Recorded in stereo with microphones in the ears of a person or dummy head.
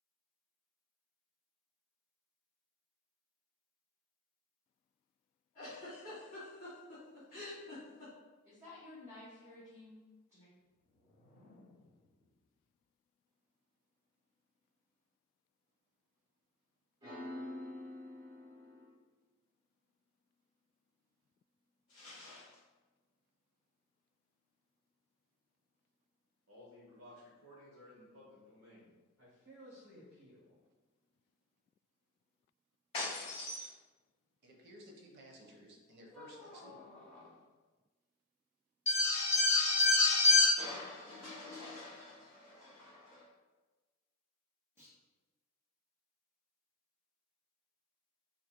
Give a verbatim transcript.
Is that your knife here, Jean? All Beaverbox recordings are in the public domain. I fearlessly appeal. It appears the two passengers, in their first listen,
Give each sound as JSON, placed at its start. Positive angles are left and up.
{"t": 5.5, "sound": "a giggle", "side_deg": 45, "distance_m": 1.5}
{"t": 8.4, "sound": "a woman speaking", "side_deg": -15, "distance_m": 0.6}
{"t": 10.6, "sound": "a whoosh", "side_deg": 50, "distance_m": 1.2}
{"t": 17.0, "sound": "a piano", "side_deg": -25, "distance_m": 0.8}
{"t": 21.9, "sound": "crumpling", "side_deg": 35, "distance_m": 1.1}
{"t": 26.5, "sound": "a man speaking", "side_deg": -80, "distance_m": 1.1}
{"t": 29.2, "sound": "a man speaking", "side_deg": -70, "distance_m": 1.2}
{"t": 32.9, "sound": "breaking glass", "side_deg": 30, "distance_m": 1.4}
{"t": 34.4, "sound": "a man speaking", "side_deg": -60, "distance_m": 0.6}
{"t": 36.1, "sound": "a squeak", "side_deg": 10, "distance_m": 0.5}
{"t": 38.9, "sound": "an alarm", "side_deg": 15, "distance_m": 0.7}
{"t": 40.6, "sound": "crushing", "side_deg": 15, "distance_m": 0.8}
{"t": 44.8, "sound": "a clunk", "side_deg": -10, "distance_m": 0.7}